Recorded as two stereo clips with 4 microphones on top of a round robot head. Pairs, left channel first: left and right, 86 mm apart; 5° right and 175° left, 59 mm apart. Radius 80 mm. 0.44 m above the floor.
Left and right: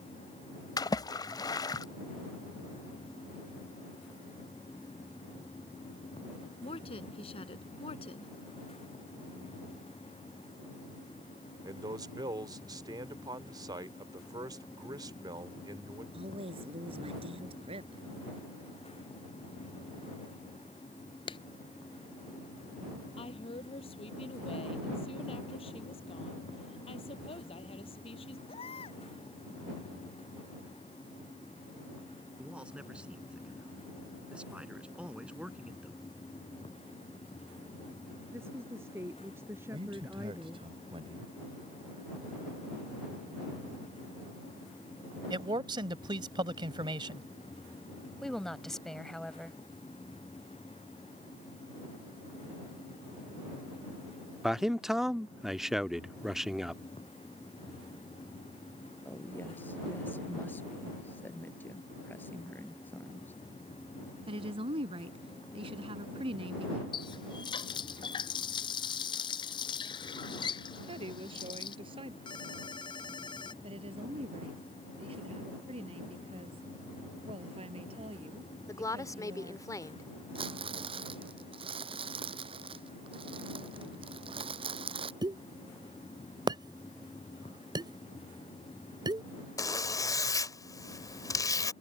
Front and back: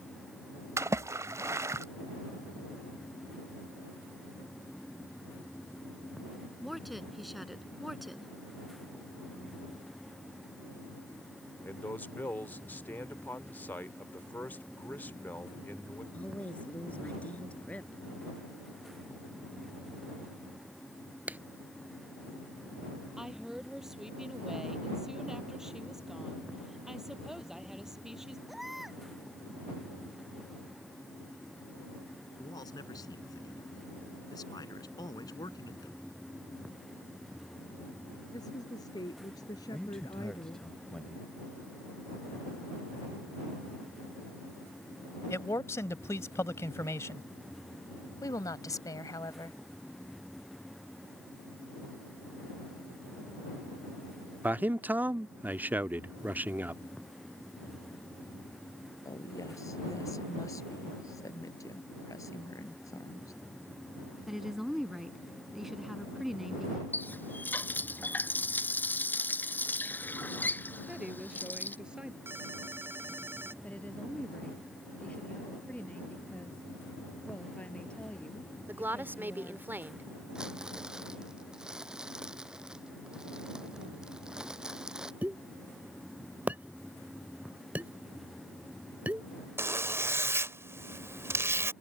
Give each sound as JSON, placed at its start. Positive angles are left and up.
{"t": 0.8, "sound": "a splash", "azimuth_deg": 135}
{"t": 6.6, "sound": "a woman speaking", "azimuth_deg": 85}
{"t": 11.6, "sound": "a man speaking", "azimuth_deg": -60}
{"t": 16.1, "sound": "a woman speaking", "azimuth_deg": -75}
{"t": 21.3, "sound": "a clap", "azimuth_deg": 110}
{"t": 23.2, "sound": "a woman speaking", "azimuth_deg": 90}
{"t": 28.5, "sound": "a baby crying", "azimuth_deg": 85}
{"t": 32.4, "sound": "a man speaking", "azimuth_deg": -10}
{"t": 38.3, "sound": "a woman speaking", "azimuth_deg": -25}
{"t": 39.7, "sound": "a man speaking", "azimuth_deg": -85}
{"t": 45.3, "sound": "a man speaking", "azimuth_deg": -55}
{"t": 48.2, "sound": "a woman speaking", "azimuth_deg": 5}
{"t": 54.4, "sound": "a man speaking", "azimuth_deg": -170}
{"t": 59.0, "sound": "a woman speaking", "azimuth_deg": 20}
{"t": 64.3, "sound": "a woman speaking", "azimuth_deg": -100}
{"t": 66.9, "sound": "a running tap", "azimuth_deg": 55}
{"t": 70.8, "sound": "a woman speaking", "azimuth_deg": -105}
{"t": 72.2, "sound": "a ringtone", "azimuth_deg": 125}
{"t": 73.6, "sound": "a woman speaking", "azimuth_deg": -80}
{"t": 78.7, "sound": "a woman speaking", "azimuth_deg": 130}
{"t": 80.3, "sound": "crumpling", "azimuth_deg": -105}
{"t": 85.2, "sound": "a pop", "azimuth_deg": -120}
{"t": 89.6, "sound": "a zipper", "azimuth_deg": 135}